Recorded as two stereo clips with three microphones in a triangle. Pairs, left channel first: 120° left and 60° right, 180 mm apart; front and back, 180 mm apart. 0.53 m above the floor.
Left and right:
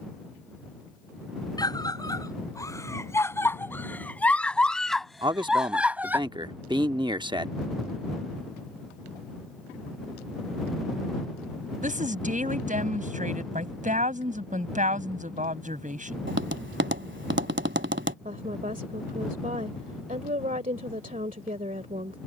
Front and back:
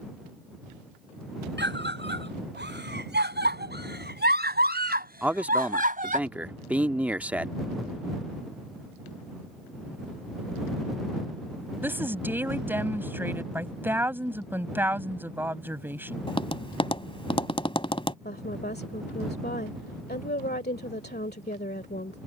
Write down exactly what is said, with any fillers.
August Belmont, the banker, being near, said, "This is daily demonstrated by thousands upon thousands of observations." Left my bicycle close by, and we'll ride into the town together at once.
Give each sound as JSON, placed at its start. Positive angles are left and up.
{"t": 1.6, "sound": "a scream", "azimuth_deg": -170}
{"t": 5.2, "sound": "a man speaking", "azimuth_deg": -105}
{"t": 11.8, "sound": "a woman speaking", "azimuth_deg": -100}
{"t": 16.3, "sound": "tapping", "azimuth_deg": -60}
{"t": 18.2, "sound": "a woman speaking", "azimuth_deg": -20}